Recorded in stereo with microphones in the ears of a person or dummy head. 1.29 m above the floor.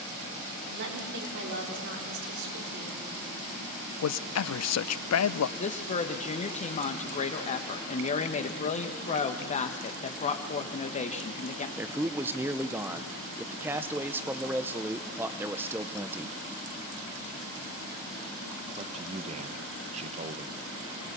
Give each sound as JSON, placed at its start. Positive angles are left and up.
{"t": 0.7, "sound": "a woman speaking", "side_deg": -60, "distance_m": 4.0}
{"t": 4.0, "sound": "a man speaking", "side_deg": 80, "distance_m": 0.6}
{"t": 5.6, "sound": "a woman speaking", "side_deg": 35, "distance_m": 1.1}
{"t": 11.8, "sound": "a man speaking", "side_deg": -10, "distance_m": 0.8}
{"t": 18.7, "sound": "a man speaking", "side_deg": -35, "distance_m": 1.4}